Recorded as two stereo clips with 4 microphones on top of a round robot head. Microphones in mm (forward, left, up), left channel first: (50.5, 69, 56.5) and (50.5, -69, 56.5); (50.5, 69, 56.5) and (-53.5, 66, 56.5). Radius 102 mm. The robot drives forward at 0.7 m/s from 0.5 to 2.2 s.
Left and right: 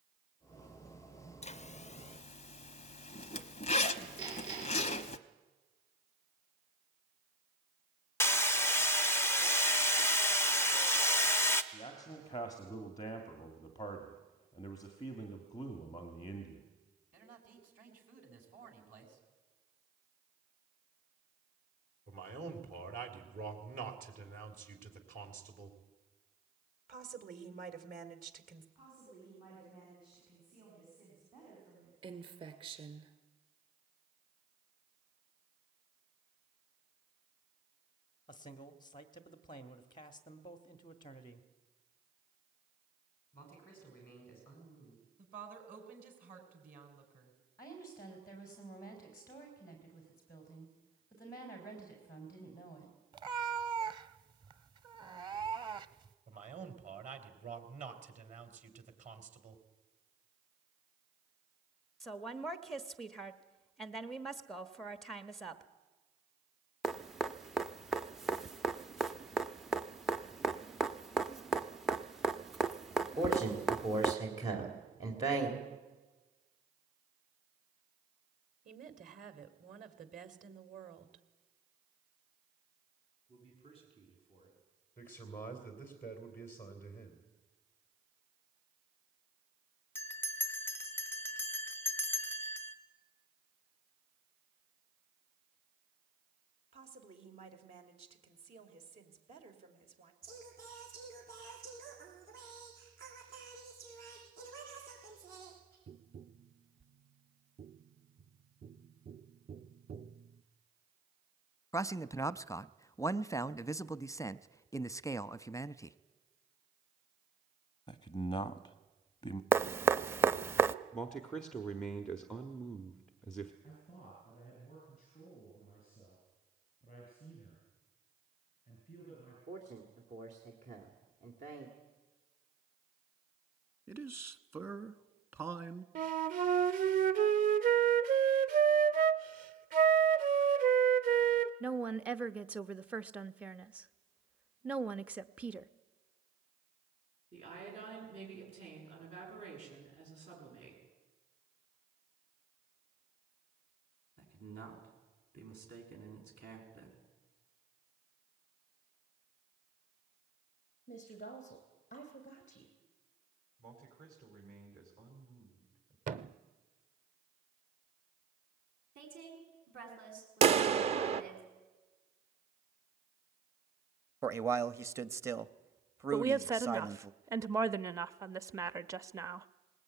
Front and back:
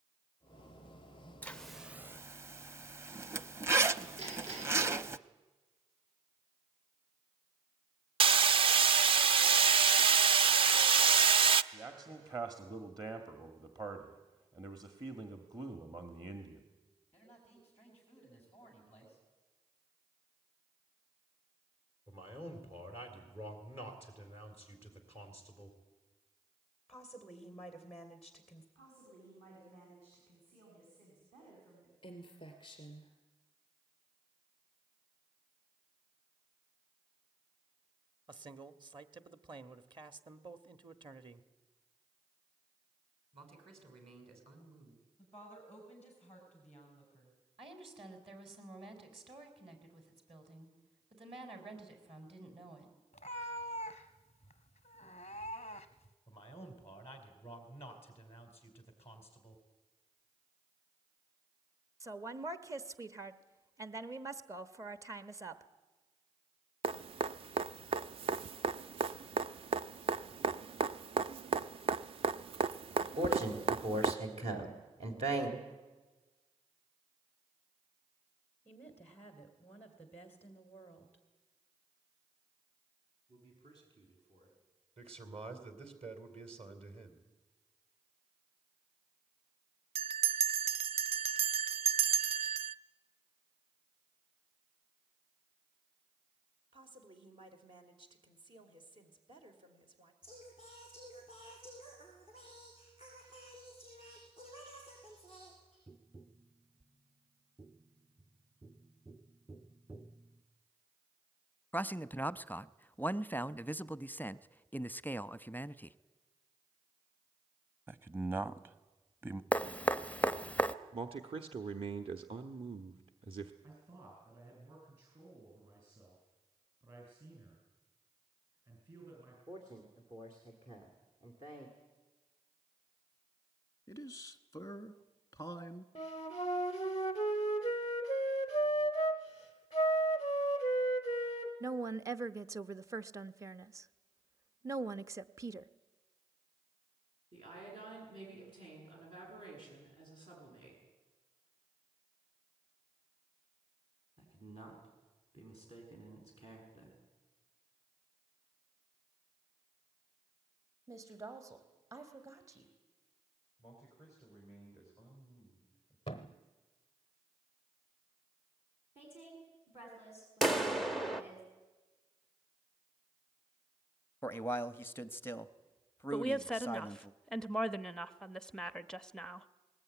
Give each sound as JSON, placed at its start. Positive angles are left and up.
{"t": 1.4, "sound": "a zipper", "azimuth_deg": 75, "distance_m": 0.8}
{"t": 4.2, "sound": "hammering", "azimuth_deg": -150, "distance_m": 6.0}
{"t": 8.2, "sound": "hammering", "azimuth_deg": 160, "distance_m": 0.6}
{"t": 11.7, "sound": "a man speaking", "azimuth_deg": 145, "distance_m": 1.8}
{"t": 17.1, "sound": "a man speaking", "azimuth_deg": -75, "distance_m": 6.0}
{"t": 22.1, "sound": "a man speaking", "azimuth_deg": -110, "distance_m": 3.5}
{"t": 26.9, "sound": "a woman speaking", "azimuth_deg": -85, "distance_m": 2.5}
{"t": 28.8, "sound": "a woman speaking", "azimuth_deg": -175, "distance_m": 6.5}
{"t": 32.0, "sound": "a woman speaking", "azimuth_deg": -45, "distance_m": 2.5}
{"t": 38.3, "sound": "a man speaking", "azimuth_deg": 145, "distance_m": 1.2}
{"t": 43.3, "sound": "a man speaking", "azimuth_deg": 170, "distance_m": 6.0}
{"t": 45.2, "sound": "a woman speaking", "azimuth_deg": -75, "distance_m": 5.0}
{"t": 47.6, "sound": "a woman speaking", "azimuth_deg": 160, "distance_m": 5.0}
{"t": 53.1, "sound": "a cat meowing", "azimuth_deg": -35, "distance_m": 0.7}
{"t": 56.3, "sound": "a man speaking", "azimuth_deg": -70, "distance_m": 3.0}
{"t": 62.0, "sound": "a woman speaking", "azimuth_deg": 175, "distance_m": 1.1}
{"t": 66.8, "sound": "dripping", "azimuth_deg": 180, "distance_m": 0.6}
{"t": 73.2, "sound": "a man speaking", "azimuth_deg": -160, "distance_m": 3.5}
{"t": 78.7, "sound": "a woman speaking", "azimuth_deg": -75, "distance_m": 2.5}
{"t": 83.3, "sound": "a man speaking", "azimuth_deg": -145, "distance_m": 6.5}
{"t": 85.0, "sound": "a man speaking", "azimuth_deg": 165, "distance_m": 3.0}
{"t": 90.0, "sound": "a bell", "azimuth_deg": 165, "distance_m": 0.6}
{"t": 96.7, "sound": "a woman speaking", "azimuth_deg": -135, "distance_m": 2.5}
{"t": 100.2, "sound": "singing", "azimuth_deg": -115, "distance_m": 7.0}
{"t": 105.9, "sound": "tapping", "azimuth_deg": -100, "distance_m": 0.6}
{"t": 111.7, "sound": "a man speaking", "azimuth_deg": 55, "distance_m": 0.6}
{"t": 117.9, "sound": "a man speaking", "azimuth_deg": 125, "distance_m": 1.0}
{"t": 119.5, "sound": "dripping", "azimuth_deg": -50, "distance_m": 0.7}
{"t": 120.9, "sound": "a man speaking", "azimuth_deg": 175, "distance_m": 1.0}
{"t": 123.6, "sound": "a man speaking", "azimuth_deg": 140, "distance_m": 5.5}
{"t": 129.5, "sound": "a man speaking", "azimuth_deg": -120, "distance_m": 2.0}
{"t": 133.9, "sound": "a man speaking", "azimuth_deg": -30, "distance_m": 1.2}
{"t": 135.9, "sound": "a flute", "azimuth_deg": -65, "distance_m": 0.8}
{"t": 141.6, "sound": "a woman speaking", "azimuth_deg": -160, "distance_m": 0.6}
{"t": 147.3, "sound": "a woman speaking", "azimuth_deg": -140, "distance_m": 8.5}
{"t": 154.2, "sound": "a man speaking", "azimuth_deg": -115, "distance_m": 6.0}
{"t": 160.9, "sound": "a woman speaking", "azimuth_deg": 125, "distance_m": 4.5}
{"t": 163.6, "sound": "a man speaking", "azimuth_deg": -90, "distance_m": 4.0}
{"t": 166.1, "sound": "a thud", "azimuth_deg": -60, "distance_m": 0.8}
{"t": 168.9, "sound": "a woman speaking", "azimuth_deg": -105, "distance_m": 7.5}
{"t": 170.4, "sound": "a clap", "azimuth_deg": -90, "distance_m": 0.9}
{"t": 174.2, "sound": "a man speaking", "azimuth_deg": -40, "distance_m": 0.8}
{"t": 176.1, "sound": "a woman speaking", "azimuth_deg": -70, "distance_m": 0.7}